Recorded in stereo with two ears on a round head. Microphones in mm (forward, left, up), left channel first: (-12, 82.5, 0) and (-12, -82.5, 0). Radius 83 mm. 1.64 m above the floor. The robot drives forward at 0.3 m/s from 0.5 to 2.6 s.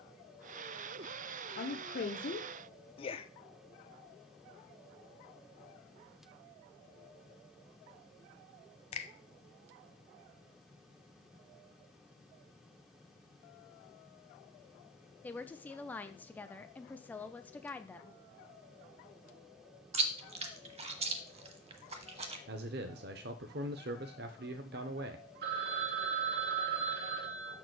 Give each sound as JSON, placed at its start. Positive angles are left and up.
{"t": 1.6, "sound": "a woman speaking", "side_deg": 60, "distance_m": 0.9}
{"t": 3.0, "sound": "a man speaking", "side_deg": 30, "distance_m": 0.8}
{"t": 8.9, "sound": "a finger snap", "side_deg": 35, "distance_m": 0.7}
{"t": 15.2, "sound": "a woman speaking", "side_deg": 10, "distance_m": 0.6}
{"t": 19.9, "sound": "chewing", "side_deg": -35, "distance_m": 1.1}
{"t": 22.5, "sound": "a man speaking", "side_deg": -55, "distance_m": 0.7}
{"t": 25.4, "sound": "a phone ringing", "side_deg": -65, "distance_m": 1.7}